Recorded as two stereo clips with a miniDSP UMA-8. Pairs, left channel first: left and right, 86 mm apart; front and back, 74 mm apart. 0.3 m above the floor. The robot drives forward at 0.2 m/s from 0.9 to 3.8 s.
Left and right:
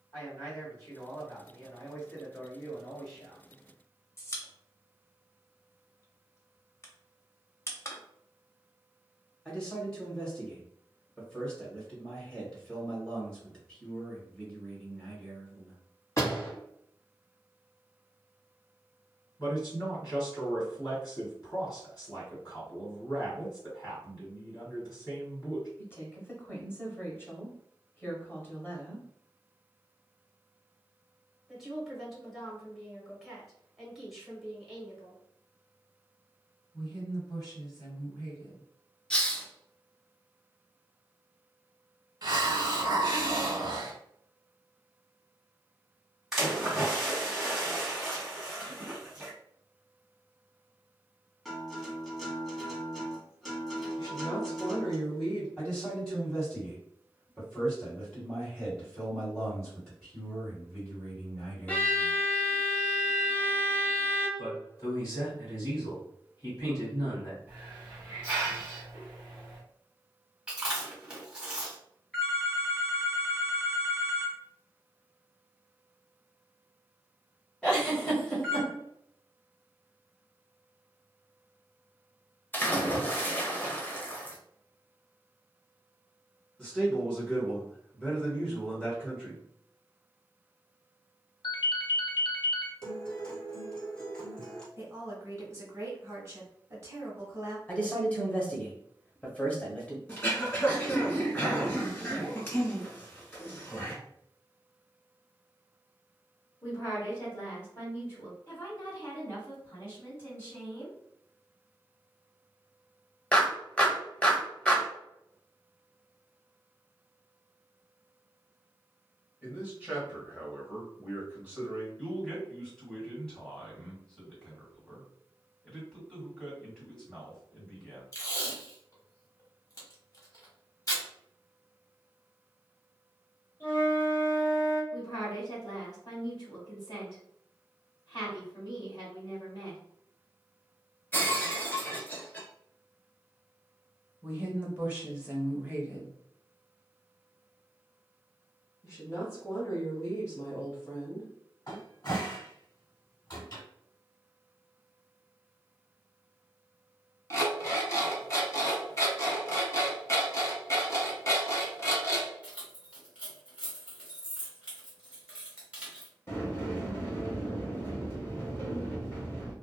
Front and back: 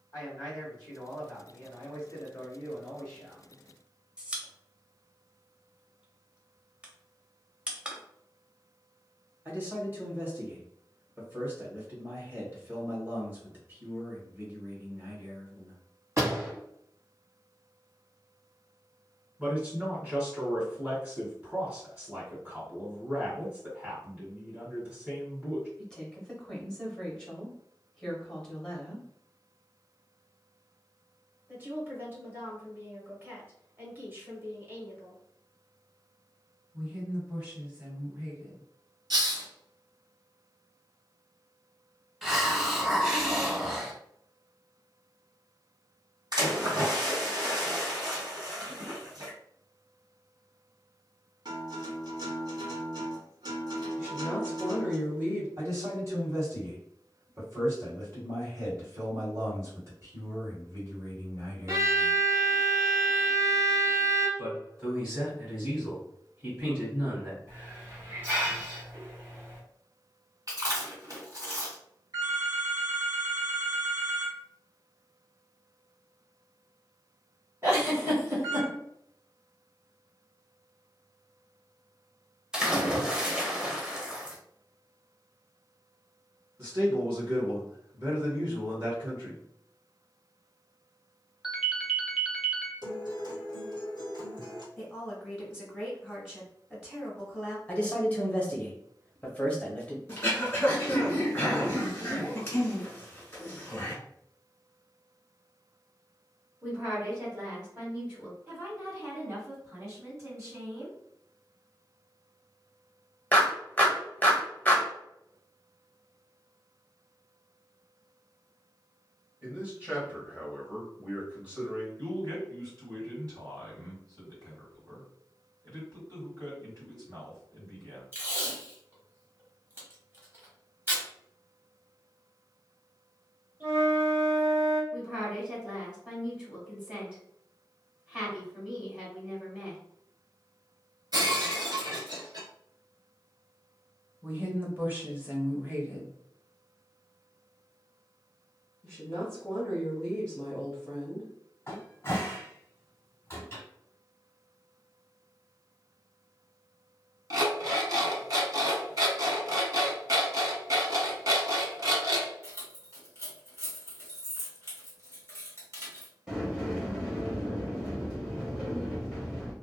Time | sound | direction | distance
0.1 | a man speaking | 45° left | 1.5 m
4.2 | a pop | 115° left | 0.6 m
9.4 | a man speaking | 160° left | 1.1 m
16.2 | a door slam | 135° left | 1.2 m
19.4 | a man speaking | 110° left | 1.8 m
25.8 | a woman speaking | 65° left | 1.0 m
31.5 | a woman speaking | 175° right | 1.0 m
36.7 | a woman speaking | 115° left | 2.0 m
39.1 | a hiss | 165° left | 0.6 m
42.2 | a hiss | 95° right | 0.7 m
46.3 | a splash | 175° right | 1.8 m
51.5 | a guitar | straight behind | 1.3 m
54.0 | a woman speaking | 170° right | 1.5 m
55.6 | a man speaking | 175° left | 1.7 m
61.7 | a violin | 155° left | 0.6 m
64.4 | a man speaking | 110° left | 1.4 m
67.5 | a hiss | 150° right | 1.3 m
70.5 | chewing | 165° right | 1.4 m
72.1 | a phone ringing | 175° left | 1.8 m
77.6 | a giggle | 165° left | 1.3 m
82.5 | a splash | 115° left | 0.6 m
86.6 | a man speaking | 160° left | 1.2 m
91.4 | a ringtone | 95° left | 0.6 m
92.8 | a guitar | 170° left | 1.2 m
94.8 | a woman speaking | 105° right | 1.0 m
97.7 | a man speaking | 40° left | 0.9 m
100.1 | throat clearing | 50° left | 1.6 m
106.6 | a woman speaking | 120° left | 1.4 m
108.5 | a woman speaking | 140° left | 1.8 m
113.3 | a clap | 35° left | 0.7 m
119.4 | a man speaking | 140° right | 1.3 m
122.0 | a man speaking | 170° left | 1.8 m
128.1 | tape being pulled | 125° left | 0.9 m
133.6 | a flute | 140° left | 1.7 m
134.9 | a woman speaking | 110° left | 1.6 m
141.1 | breaking glass | 160° left | 1.0 m
144.2 | a woman speaking | 145° right | 0.9 m
148.8 | a woman speaking | 80° left | 1.5 m
151.7 | a cupboard door | 55° left | 0.9 m
157.3 | an alarm clock | 140° left | 1.0 m
162.4 | keys jangling | 160° right | 1.1 m
166.3 | a sliding door | 110° left | 1.1 m